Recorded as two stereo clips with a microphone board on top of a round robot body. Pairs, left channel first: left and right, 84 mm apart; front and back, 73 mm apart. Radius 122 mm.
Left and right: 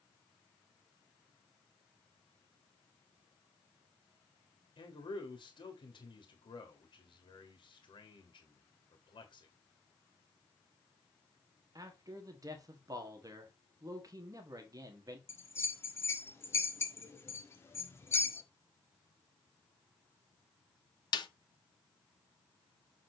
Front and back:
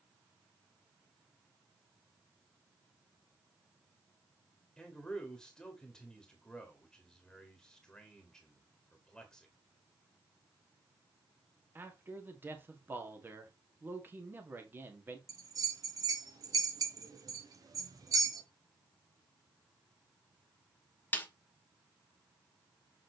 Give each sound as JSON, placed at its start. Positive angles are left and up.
{"t": 4.8, "sound": "a man speaking", "azimuth_deg": 80, "distance_m": 1.7}
{"t": 11.8, "sound": "a man speaking", "azimuth_deg": -125, "distance_m": 2.0}
{"t": 15.3, "sound": "a bell", "azimuth_deg": 150, "distance_m": 1.5}
{"t": 21.1, "sound": "a snare drum", "azimuth_deg": 65, "distance_m": 1.0}